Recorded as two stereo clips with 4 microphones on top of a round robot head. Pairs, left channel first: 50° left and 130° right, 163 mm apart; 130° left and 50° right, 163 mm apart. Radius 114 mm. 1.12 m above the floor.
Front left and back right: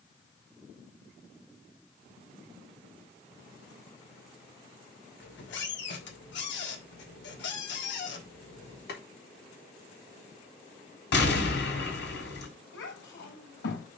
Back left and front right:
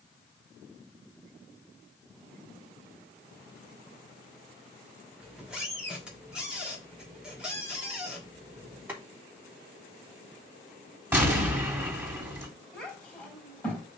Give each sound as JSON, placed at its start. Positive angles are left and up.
{"t": 5.2, "sound": "a squeak", "azimuth_deg": 35, "distance_m": 2.5}
{"t": 8.9, "sound": "boiling", "azimuth_deg": 30, "distance_m": 3.5}
{"t": 11.1, "sound": "an explosion", "azimuth_deg": 30, "distance_m": 4.0}
{"t": 12.7, "sound": "a child speaking", "azimuth_deg": 45, "distance_m": 3.5}